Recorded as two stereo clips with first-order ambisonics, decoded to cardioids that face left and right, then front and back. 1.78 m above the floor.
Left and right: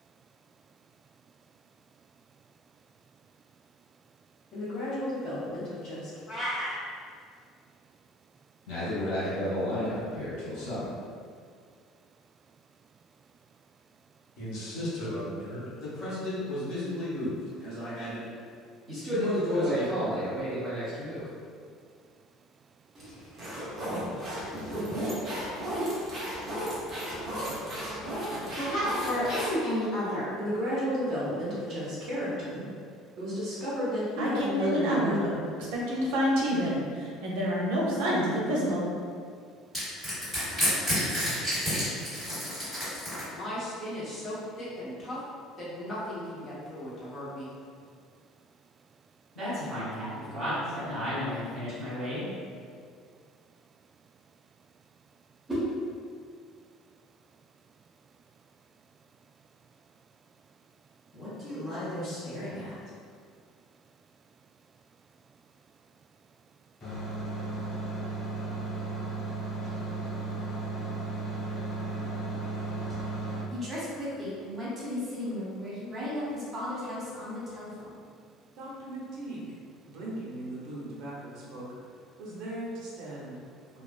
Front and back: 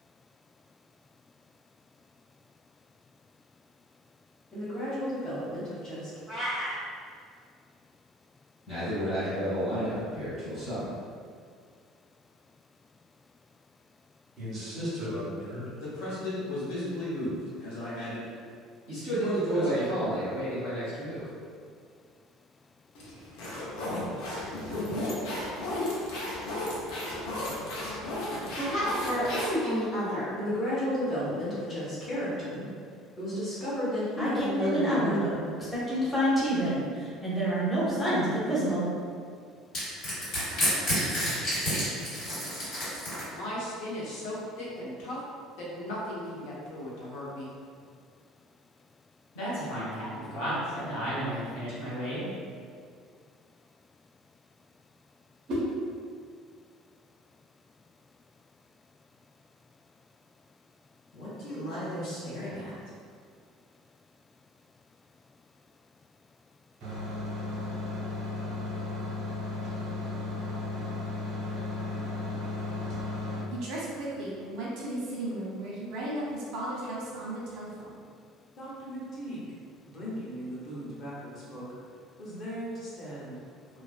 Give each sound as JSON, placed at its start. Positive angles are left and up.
{"t": 4.5, "sound": "a woman speaking", "azimuth_deg": 60, "distance_m": 1.0}
{"t": 6.3, "sound": "a cat meowing", "azimuth_deg": 135, "distance_m": 1.6}
{"t": 8.7, "sound": "a man speaking", "azimuth_deg": 80, "distance_m": 1.6}
{"t": 14.4, "sound": "a man speaking", "azimuth_deg": 115, "distance_m": 0.9}
{"t": 15.8, "sound": "a man speaking", "azimuth_deg": 15, "distance_m": 1.3}
{"t": 18.9, "sound": "a man speaking", "azimuth_deg": -5, "distance_m": 1.2}
{"t": 22.9, "sound": "a zipper", "azimuth_deg": -20, "distance_m": 0.5}
{"t": 28.6, "sound": "a woman speaking", "azimuth_deg": 50, "distance_m": 1.0}
{"t": 30.4, "sound": "a woman speaking", "azimuth_deg": -55, "distance_m": 0.7}
{"t": 34.2, "sound": "a woman speaking", "azimuth_deg": -85, "distance_m": 0.6}
{"t": 39.7, "sound": "crushing", "azimuth_deg": 0, "distance_m": 2.0}
{"t": 43.3, "sound": "a woman speaking", "azimuth_deg": 25, "distance_m": 0.7}
{"t": 49.4, "sound": "a man speaking", "azimuth_deg": -25, "distance_m": 1.1}
{"t": 55.5, "sound": "a whoosh", "azimuth_deg": -170, "distance_m": 0.5}
{"t": 61.1, "sound": "a man speaking", "azimuth_deg": 10, "distance_m": 1.7}
{"t": 66.8, "sound": "a microwave", "azimuth_deg": 150, "distance_m": 0.9}
{"t": 73.5, "sound": "a woman speaking", "azimuth_deg": -155, "distance_m": 0.6}
{"t": 78.6, "sound": "a woman speaking", "azimuth_deg": -55, "distance_m": 0.7}